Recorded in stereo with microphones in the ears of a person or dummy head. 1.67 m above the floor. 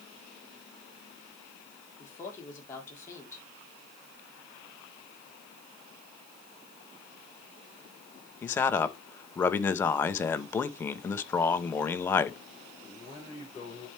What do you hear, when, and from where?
2.0 s a woman speaking: 15° left (ahead or behind), 2.5 m
8.4 s a man speaking: 15° left (ahead or behind), 0.7 m
12.8 s a man speaking: 20° left (ahead or behind), 6 m